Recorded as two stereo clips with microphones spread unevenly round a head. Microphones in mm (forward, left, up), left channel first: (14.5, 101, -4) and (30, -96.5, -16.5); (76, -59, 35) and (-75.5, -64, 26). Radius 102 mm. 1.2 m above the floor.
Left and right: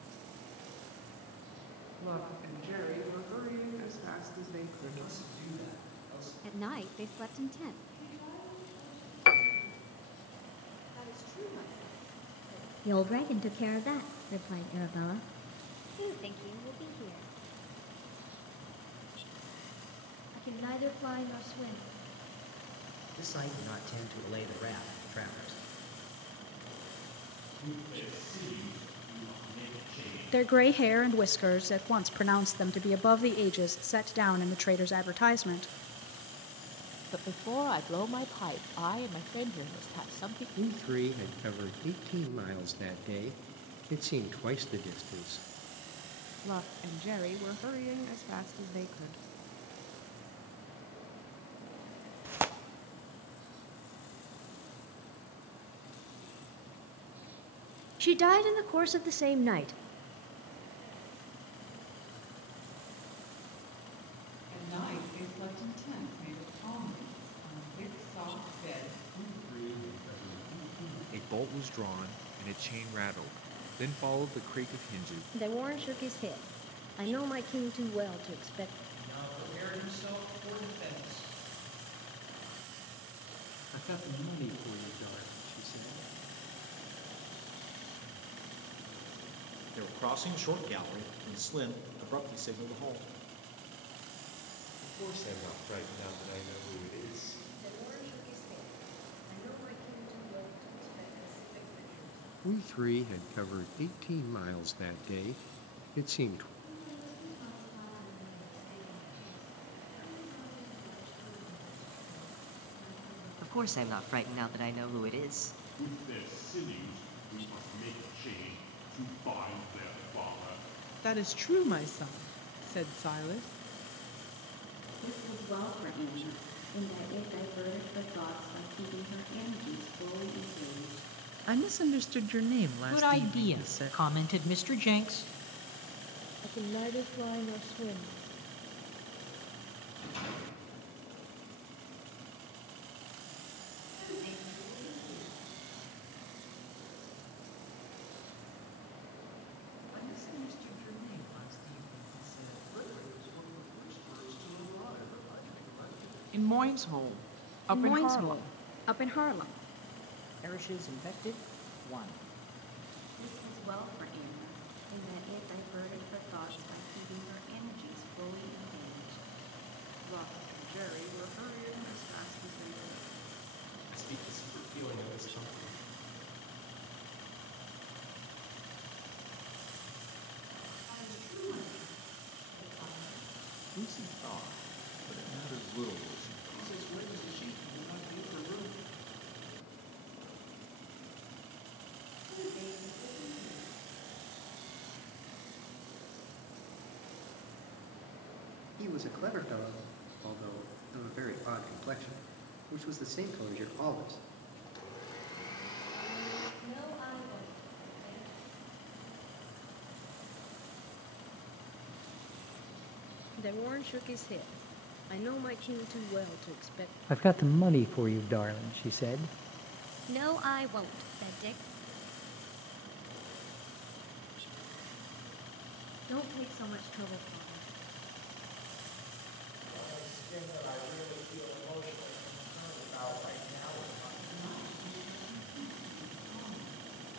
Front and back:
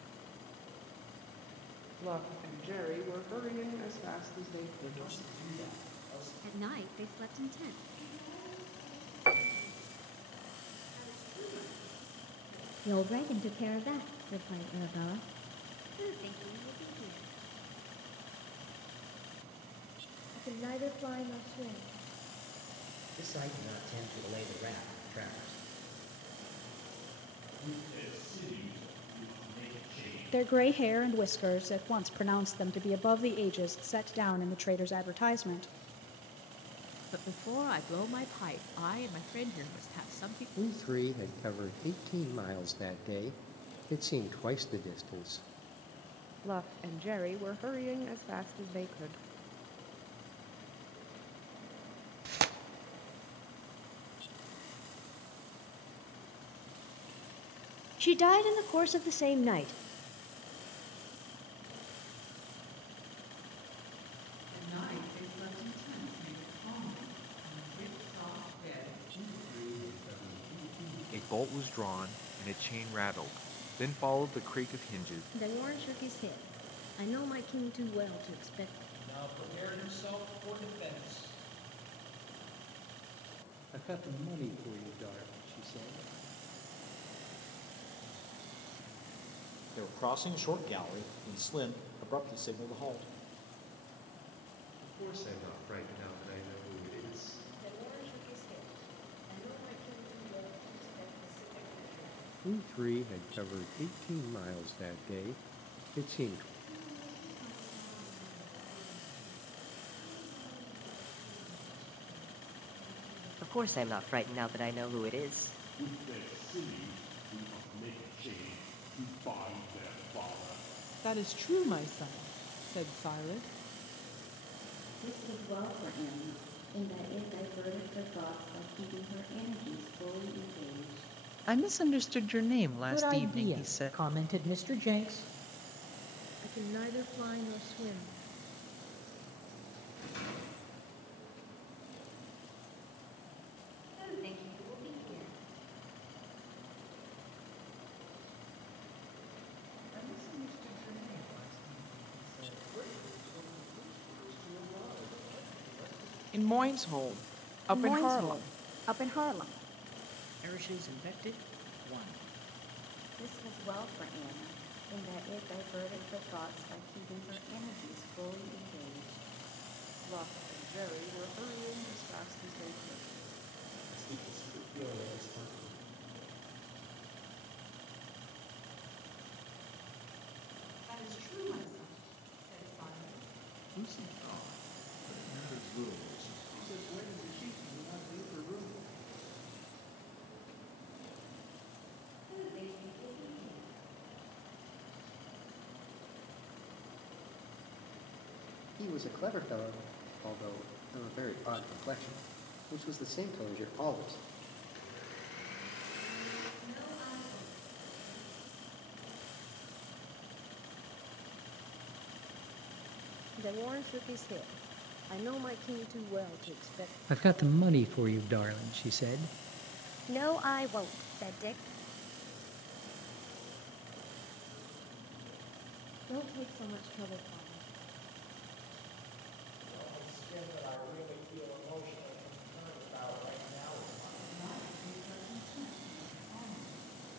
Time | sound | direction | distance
2.0 | a woman speaking | 110° right | 4 m
4.8 | a man speaking | 45° right | 8 m
6.4 | a woman speaking | straight behind | 1.1 m
7.9 | a woman speaking | 50° left | 4.5 m
9.3 | a piano | 110° left | 0.6 m
10.9 | a woman speaking | 20° left | 5 m
12.8 | a woman speaking | 50° left | 0.9 m
16.0 | a woman speaking | 35° left | 1.5 m
20.3 | a woman speaking | 85° left | 2.5 m
23.2 | a man speaking | 125° left | 4 m
27.6 | a man speaking | 35° left | 8.5 m
30.3 | a woman speaking | 55° left | 0.6 m
37.1 | a woman speaking | 25° left | 0.7 m
40.6 | a man speaking | 65° right | 1.3 m
46.4 | a woman speaking | 100° right | 0.6 m
52.2 | tearing paper | 165° right | 0.6 m
58.0 | a woman speaking | 45° right | 0.8 m
64.5 | a woman speaking | 40° left | 6 m
69.1 | a man speaking | 70° left | 6.5 m
71.1 | a man speaking | 75° right | 0.5 m
75.3 | a woman speaking | straight ahead | 1.0 m
78.9 | a man speaking | 45° right | 7.5 m
83.7 | a man speaking | 90° left | 2.5 m
89.8 | a man speaking | 60° right | 2 m
94.8 | a man speaking | 40° left | 4 m
97.6 | a woman speaking | 40° right | 6 m
102.4 | a man speaking | 85° left | 0.7 m
106.6 | a woman speaking | 60° left | 9.5 m
113.4 | a man speaking | 100° right | 1.1 m
115.8 | a man speaking | 70° left | 3 m
121.0 | a woman speaking | 60° left | 0.8 m
125.0 | a woman speaking | 60° left | 3 m
131.5 | a woman speaking | 90° right | 0.6 m
132.9 | a man speaking | 110° left | 0.9 m
136.4 | a woman speaking | 155° left | 1.3 m
140.0 | a rattle | 35° left | 9 m
144.0 | a woman speaking | 80° right | 7 m
149.9 | a woman speaking | 85° left | 5.5 m
152.7 | a man speaking | 115° left | 6 m
156.3 | a woman speaking | 90° right | 1.0 m
157.7 | a woman speaking | 115° left | 0.6 m
160.4 | a man speaking | 175° left | 1.5 m
163.2 | a woman speaking | 70° right | 3 m
170.1 | a woman speaking | 115° right | 3 m
173.9 | a man speaking | 115° left | 5 m
180.9 | a woman speaking | 85° right | 10 m
183.8 | a man speaking | 20° left | 2.0 m
186.5 | a man speaking | 80° left | 4 m
192.3 | a woman speaking | 40° right | 8 m
198.8 | a man speaking | 55° right | 3 m
204.7 | a blender | 25° left | 2.5 m
206.6 | a woman speaking | 25° left | 7 m
213.4 | a woman speaking | 120° left | 0.8 m
217.1 | a man speaking | 175° left | 0.6 m
220.1 | a woman speaking | 75° right | 0.7 m
226.1 | a woman speaking | 70° left | 1.1 m
229.7 | a man speaking | 55° left | 7.5 m
234.2 | a woman speaking | 65° right | 7.5 m